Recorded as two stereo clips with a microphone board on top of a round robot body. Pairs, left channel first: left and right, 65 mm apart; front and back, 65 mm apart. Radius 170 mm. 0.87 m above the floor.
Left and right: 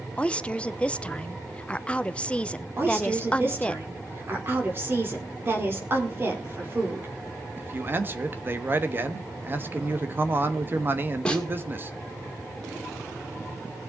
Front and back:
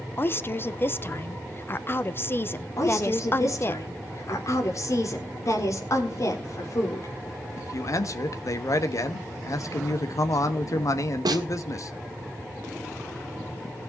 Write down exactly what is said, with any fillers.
Oysters at this time are out of season. That is unfit. Are out of season. That is unfit for food. If you answer it, they write again, asking you to come on with your money and do business.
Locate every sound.
0.2 s a woman speaking: 25° left, 1.0 m
2.8 s a woman speaking: 35° right, 3.5 m
7.6 s a man speaking: 35° right, 1.4 m
11.2 s a snare drum: 165° left, 1.5 m